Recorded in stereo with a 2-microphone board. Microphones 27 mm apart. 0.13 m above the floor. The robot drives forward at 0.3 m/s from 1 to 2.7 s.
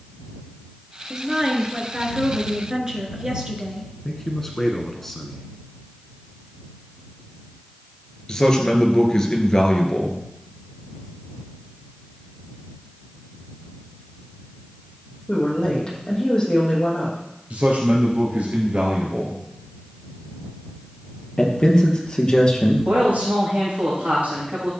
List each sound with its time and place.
1.1 s a woman speaking: 25° right (ahead or behind), 2.5 m; by 3.9 s 30° right (ahead or behind), 2 m
4.0 s a man speaking: 10° left (ahead or behind), 1.5 m
8.3 s a man speaking: 25° left (ahead or behind), 2 m
15.3 s a woman speaking: 25° left (ahead or behind), 5.5 m
17.5 s a man speaking: 60° right (ahead or behind), 3 m
21.4 s a man speaking: 25° left (ahead or behind), 2.5 m
22.9 s a man speaking: 70° right (ahead or behind), 6 m